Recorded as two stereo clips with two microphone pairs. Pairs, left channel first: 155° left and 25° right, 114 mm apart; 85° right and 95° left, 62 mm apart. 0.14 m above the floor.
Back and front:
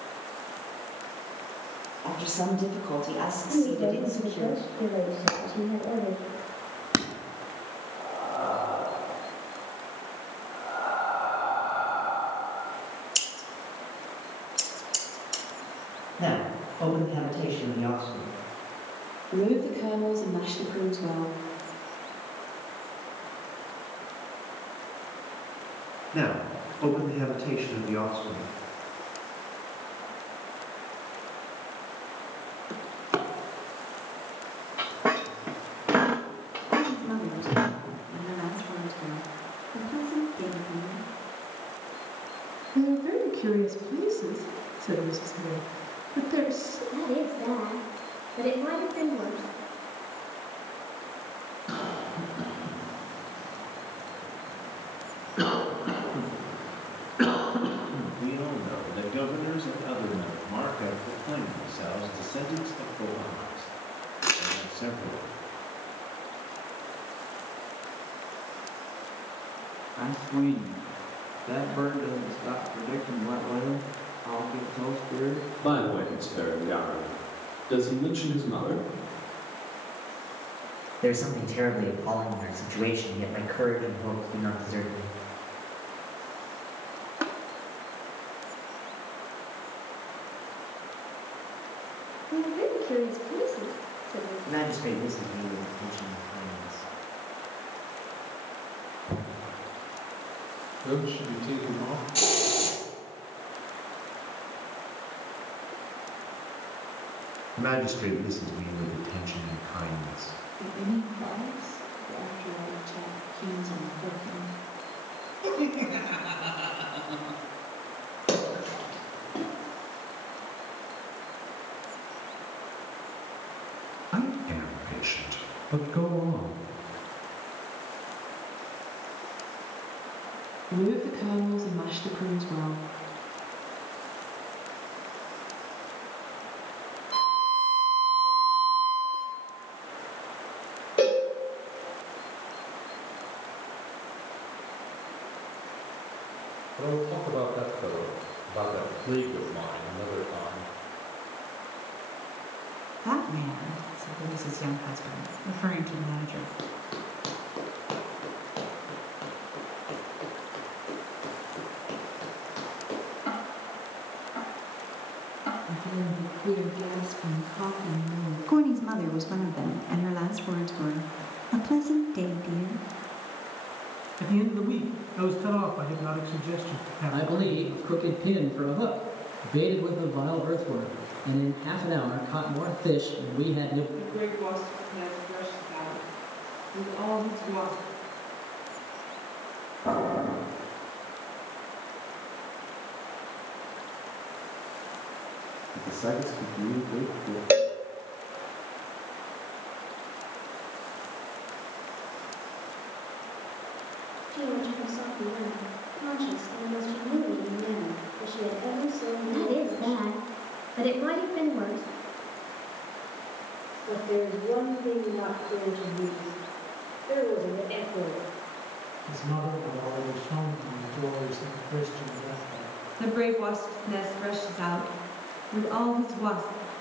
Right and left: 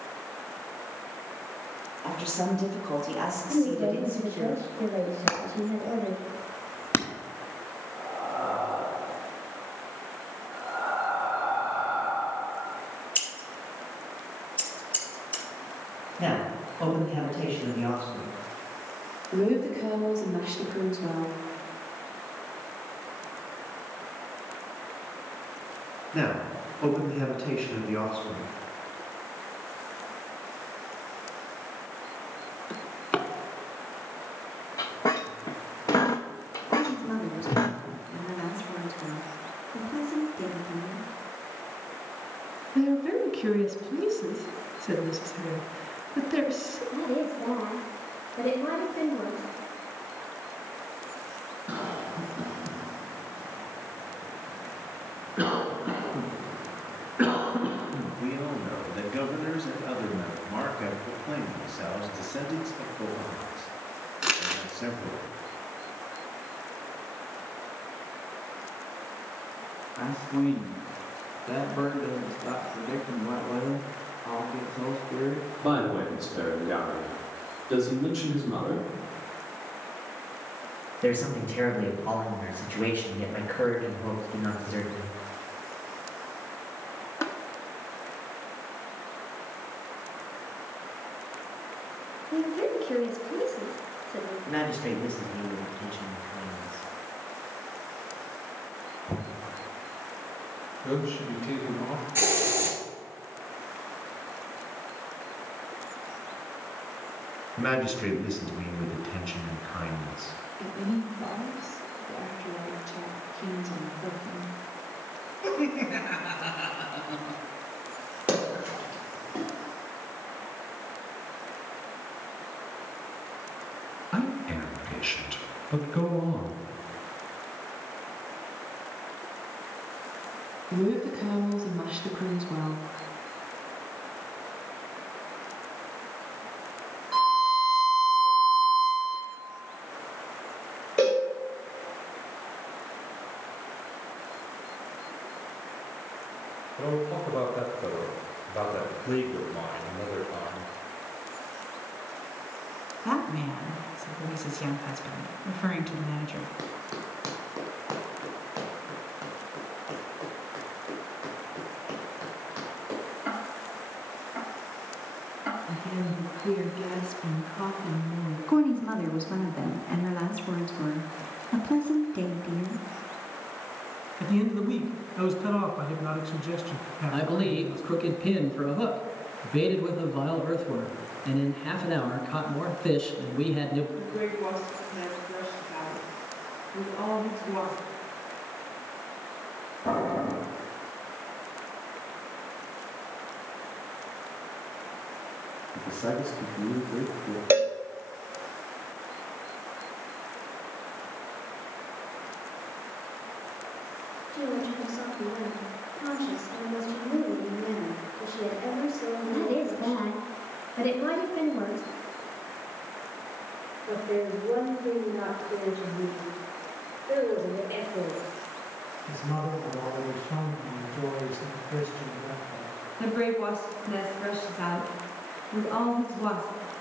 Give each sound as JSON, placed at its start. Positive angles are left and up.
{"t": 2.0, "sound": "a woman speaking", "azimuth_deg": -160, "distance_m": 3.5}
{"t": 3.5, "sound": "a woman speaking", "azimuth_deg": 130, "distance_m": 2.5}
{"t": 5.3, "sound": "hammering", "azimuth_deg": -75, "distance_m": 0.6}
{"t": 7.9, "sound": "breathing", "azimuth_deg": 155, "distance_m": 3.0}
{"t": 13.2, "sound": "scissors", "azimuth_deg": -115, "distance_m": 1.4}
{"t": 16.2, "sound": "a man speaking", "azimuth_deg": -155, "distance_m": 4.0}
{"t": 19.3, "sound": "a woman speaking", "azimuth_deg": 160, "distance_m": 2.5}
{"t": 26.1, "sound": "a man speaking", "azimuth_deg": -145, "distance_m": 1.8}
{"t": 32.7, "sound": "a drawer", "azimuth_deg": -55, "distance_m": 0.6}
{"t": 34.8, "sound": "a squeak", "azimuth_deg": -100, "distance_m": 0.6}
{"t": 36.7, "sound": "a woman speaking", "azimuth_deg": -85, "distance_m": 2.0}
{"t": 42.8, "sound": "a woman speaking", "azimuth_deg": -5, "distance_m": 1.1}
{"t": 46.9, "sound": "a woman speaking", "azimuth_deg": -105, "distance_m": 2.5}
{"t": 51.7, "sound": "a cough", "azimuth_deg": 75, "distance_m": 1.6}
{"t": 58.2, "sound": "a man speaking", "azimuth_deg": 180, "distance_m": 2.0}
{"t": 64.2, "sound": "crumpling", "azimuth_deg": 160, "distance_m": 1.1}
{"t": 70.0, "sound": "a man speaking", "azimuth_deg": -80, "distance_m": 1.2}
{"t": 75.6, "sound": "a man speaking", "azimuth_deg": 165, "distance_m": 4.0}
{"t": 81.0, "sound": "a man speaking", "azimuth_deg": -140, "distance_m": 3.0}
{"t": 87.2, "sound": "tapping", "azimuth_deg": -90, "distance_m": 0.6}
{"t": 92.3, "sound": "a woman speaking", "azimuth_deg": -170, "distance_m": 1.6}
{"t": 94.5, "sound": "a man speaking", "azimuth_deg": -150, "distance_m": 2.0}
{"t": 99.1, "sound": "knocking", "azimuth_deg": -45, "distance_m": 1.6}
{"t": 100.8, "sound": "a man speaking", "azimuth_deg": -60, "distance_m": 2.5}
{"t": 102.2, "sound": "a hiss", "azimuth_deg": 140, "distance_m": 1.3}
{"t": 107.6, "sound": "a man speaking", "azimuth_deg": -40, "distance_m": 1.5}
{"t": 110.6, "sound": "a woman speaking", "azimuth_deg": -80, "distance_m": 2.5}
{"t": 115.4, "sound": "laughter", "azimuth_deg": -45, "distance_m": 1.9}
{"t": 118.3, "sound": "a splash", "azimuth_deg": 155, "distance_m": 4.0}
{"t": 124.1, "sound": "a man speaking", "azimuth_deg": -35, "distance_m": 1.6}
{"t": 130.7, "sound": "a woman speaking", "azimuth_deg": 45, "distance_m": 1.3}
{"t": 137.1, "sound": "a violin", "azimuth_deg": -175, "distance_m": 1.9}
{"t": 141.0, "sound": "a cowbell", "azimuth_deg": -165, "distance_m": 3.0}
{"t": 146.8, "sound": "a man speaking", "azimuth_deg": -60, "distance_m": 2.5}
{"t": 153.1, "sound": "a woman speaking", "azimuth_deg": -15, "distance_m": 1.1}
{"t": 156.6, "sound": "running footsteps", "azimuth_deg": 115, "distance_m": 2.5}
{"t": 163.2, "sound": "ticking", "azimuth_deg": 155, "distance_m": 1.2}
{"t": 165.7, "sound": "a woman speaking", "azimuth_deg": -30, "distance_m": 1.5}
{"t": 168.5, "sound": "a woman speaking", "azimuth_deg": -110, "distance_m": 1.1}
{"t": 174.2, "sound": "a man speaking", "azimuth_deg": 15, "distance_m": 1.3}
{"t": 177.1, "sound": "a man speaking", "azimuth_deg": -15, "distance_m": 1.2}
{"t": 184.0, "sound": "a woman speaking", "azimuth_deg": -50, "distance_m": 3.0}
{"t": 189.8, "sound": "boiling", "azimuth_deg": -130, "distance_m": 3.5}
{"t": 195.8, "sound": "a man speaking", "azimuth_deg": -145, "distance_m": 1.4}
{"t": 197.5, "sound": "a cowbell", "azimuth_deg": 45, "distance_m": 0.6}
{"t": 204.3, "sound": "a woman speaking", "azimuth_deg": -70, "distance_m": 2.0}
{"t": 209.3, "sound": "a woman speaking", "azimuth_deg": -100, "distance_m": 1.8}
{"t": 213.9, "sound": "a woman speaking", "azimuth_deg": 145, "distance_m": 2.5}
{"t": 219.1, "sound": "a man speaking", "azimuth_deg": -50, "distance_m": 2.5}
{"t": 223.0, "sound": "a woman speaking", "azimuth_deg": -115, "distance_m": 1.2}